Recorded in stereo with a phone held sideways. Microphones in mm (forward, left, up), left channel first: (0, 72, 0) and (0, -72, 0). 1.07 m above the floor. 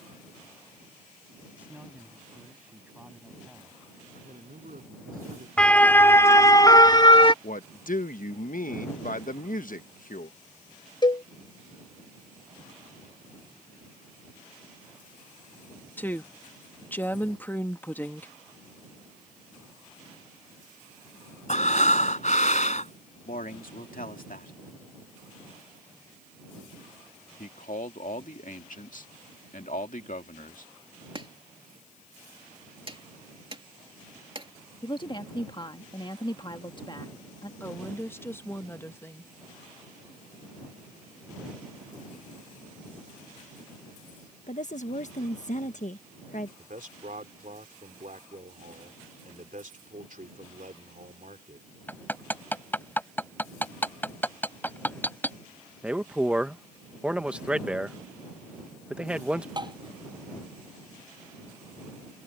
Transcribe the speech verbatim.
What do you mean by the music cue? Two. German prune pudding. Borings will tell us that. He called all the ancients and all the governors. He looked at Anthony Pye, and Anthony Pye looked back. Oh, and there's just one other thing. But this is worse than insanity, cried the best broadcloth from Blackwell Hall and the best poultry from Leadenhall Market. They were poor, Hornham was threadbare, but they had one...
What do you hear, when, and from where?
1.6 s a man speaking: 10° right (ahead or behind)
4.2 s a man speaking: 75° right (ahead or behind)
5.6 s a siren: 5° left (ahead or behind); by 7.3 s 40° left (ahead or behind)
7.4 s a man speaking: 70° left (ahead or behind)
11.0 s a cowbell: 30° left (ahead or behind)
16.0 s a woman speaking: 15° left (ahead or behind)
21.5 s breathing: 60° left (ahead or behind)
23.2 s a man speaking: 80° left
27.4 s a man speaking: 65° left (ahead or behind)
31.1 s chopping: 35° right (ahead or behind)
34.8 s a woman speaking: 35° left (ahead or behind)
37.6 s a woman speaking: 15° left (ahead or behind)
44.5 s a woman speaking: 60° left (ahead or behind)
46.6 s a man speaking: 65° right (ahead or behind)
51.9 s hammering: 15° left (ahead or behind)
55.8 s a man speaking: 5° right (ahead or behind)
59.6 s tapping: 30° right (ahead or behind)